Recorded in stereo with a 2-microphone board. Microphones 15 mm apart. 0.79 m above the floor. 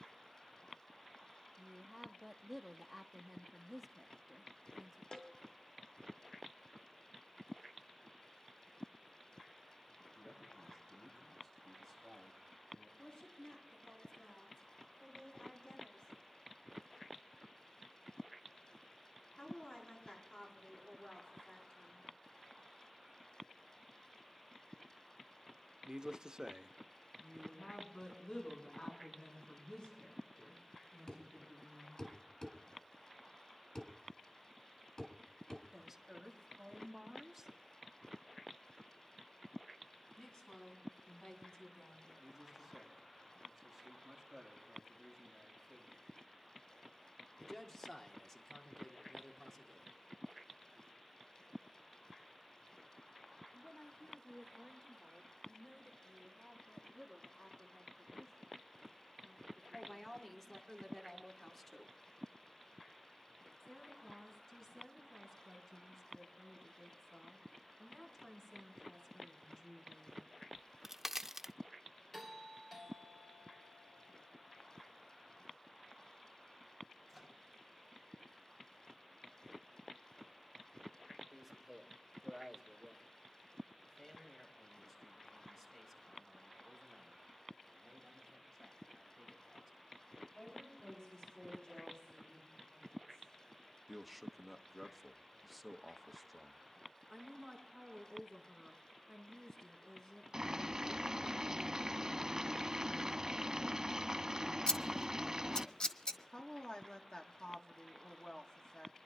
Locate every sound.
1.6 s a woman speaking: 5° right (ahead or behind), 0.5 m
5.1 s a cowbell: 55° left (ahead or behind), 3.5 m
10.2 s a man speaking: 30° left (ahead or behind), 5.5 m
13.0 s a woman speaking: 80° left, 7.5 m
19.4 s a woman speaking: 80° left, 7.5 m
25.9 s a man speaking: 55° right (ahead or behind), 0.7 m
27.2 s a woman speaking: 60° left (ahead or behind), 8 m
31.1 s a thud: 45° left (ahead or behind), 3 m
35.7 s a woman speaking: 15° right (ahead or behind), 1.8 m
40.2 s a woman speaking: 80° left, 6.5 m
42.2 s a man speaking: 5° left (ahead or behind), 4 m
47.4 s a man speaking: 30° left (ahead or behind), 1.7 m
53.5 s a woman speaking: 50° left (ahead or behind), 1.7 m
56.0 s a woman speaking: 40° left (ahead or behind), 1.5 m
59.7 s a woman speaking: 20° left (ahead or behind), 2.5 m
63.6 s a woman speaking: 30° left (ahead or behind), 6 m
70.5 s a crack: 25° right (ahead or behind), 0.6 m
72.1 s a doorbell: 20° left (ahead or behind), 4 m
77.1 s a microwave: 15° left (ahead or behind), 6.5 m
81.3 s a man speaking: centre (ahead or behind), 3.5 m
83.8 s a man speaking: 25° left (ahead or behind), 5 m
90.3 s a woman speaking: 70° left (ahead or behind), 6.5 m
93.9 s a man speaking: 5° left (ahead or behind), 0.9 m
97.1 s a woman speaking: 35° left (ahead or behind), 7.5 m
100.3 s boiling: 40° right (ahead or behind), 0.9 m
104.7 s scissors: 75° left (ahead or behind), 1.3 m
106.3 s a woman speaking: 60° left (ahead or behind), 1.5 m